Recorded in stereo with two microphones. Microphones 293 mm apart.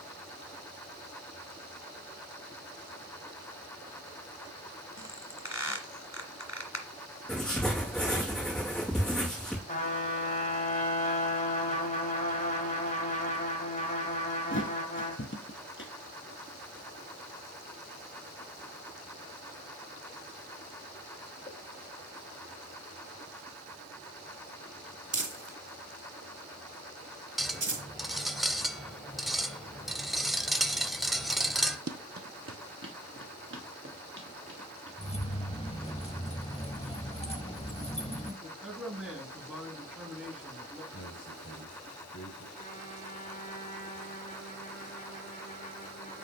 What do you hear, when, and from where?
5.0 s a squeak: 65° left (ahead or behind), 1.3 m
7.3 s writing: centre (ahead or behind), 3 m
9.7 s a trumpet: 30° left (ahead or behind), 2 m
14.5 s a thud: 40° left (ahead or behind), 0.6 m
21.5 s a pop: 35° left (ahead or behind), 0.7 m
25.1 s crumpling: 85° right, 0.8 m
27.4 s a clink: centre (ahead or behind), 0.6 m
31.9 s running footsteps: 55° right (ahead or behind), 0.5 m; by 34.9 s 40° right (ahead or behind), 3 m
35.0 s keys jangling: 20° left (ahead or behind), 0.7 m
38.4 s a man speaking: 5° right (ahead or behind), 2 m
40.9 s a man speaking: 40° left (ahead or behind), 2.0 m
42.5 s a trumpet: 30° left (ahead or behind), 2 m